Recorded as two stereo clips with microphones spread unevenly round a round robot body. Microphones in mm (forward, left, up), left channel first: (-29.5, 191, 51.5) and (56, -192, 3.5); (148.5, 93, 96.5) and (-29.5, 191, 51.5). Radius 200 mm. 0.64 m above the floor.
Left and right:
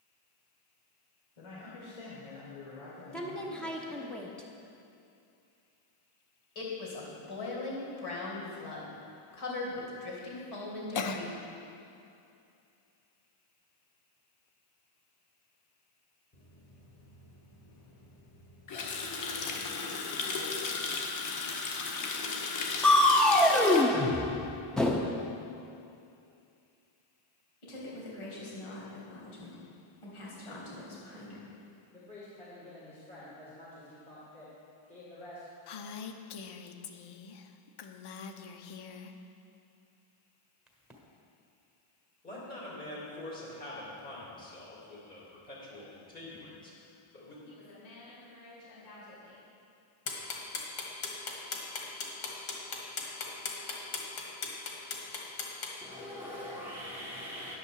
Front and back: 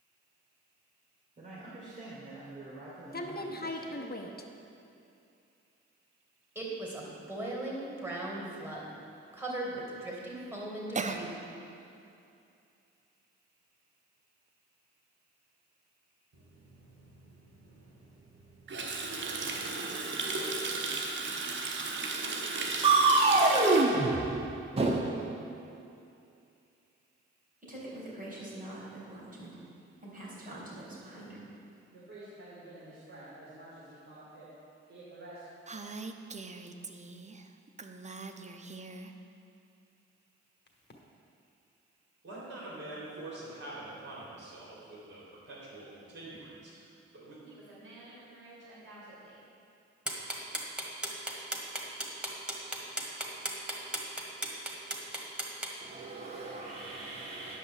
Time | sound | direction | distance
1.4 | a man speaking | 100° left | 2.5 m
3.1 | a woman speaking | 5° left | 0.9 m
6.5 | a woman speaking | 75° left | 3 m
10.9 | a cough | 135° left | 0.8 m
16.3 | footsteps | 170° left | 3.5 m
18.7 | a running tap | 150° left | 1.2 m
22.8 | crushing | 165° right | 0.6 m
27.6 | a woman speaking | 105° left | 3.5 m
31.9 | a man speaking | straight behind | 2.0 m
35.7 | a woman speaking | 115° left | 0.9 m
40.7 | a crack | 10° left | 1.4 m
42.2 | a man speaking | 175° left | 3 m
47.5 | a woman speaking | 145° left | 3 m
50.1 | ticking | 65° left | 1.7 m
55.8 | sawing | 160° right | 1.3 m